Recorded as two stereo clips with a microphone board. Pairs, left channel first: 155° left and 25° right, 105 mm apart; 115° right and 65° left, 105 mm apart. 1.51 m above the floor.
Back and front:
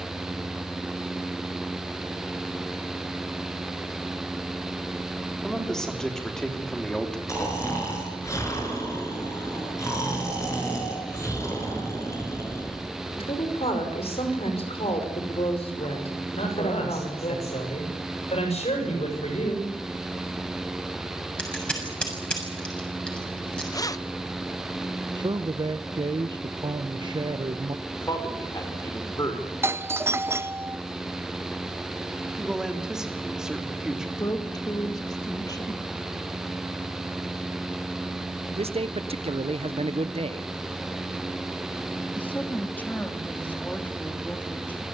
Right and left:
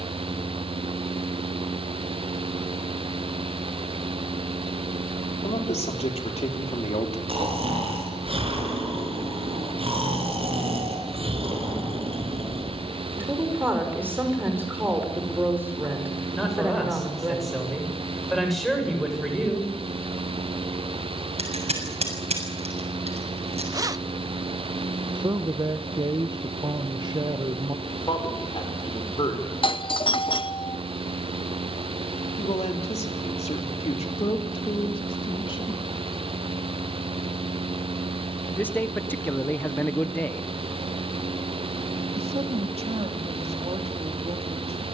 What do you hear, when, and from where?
5.4 s a man speaking: 120° right, 4.5 m
7.3 s snoring: 95° left, 6 m
13.1 s a woman speaking: 140° left, 5.5 m
16.4 s a man speaking: 160° left, 7.5 m
21.4 s scissors: 75° left, 7 m
23.7 s keys jangling: 115° left, 0.8 m
25.1 s a man speaking: 20° left, 0.8 m
27.9 s a man speaking: 150° right, 4.5 m
29.6 s a doorbell: 85° right, 0.6 m
32.4 s a man speaking: 105° right, 3 m
34.2 s a woman speaking: 150° right, 2.5 m
38.6 s a man speaking: 40° right, 1.3 m
42.1 s a woman speaking: 85° left, 2.5 m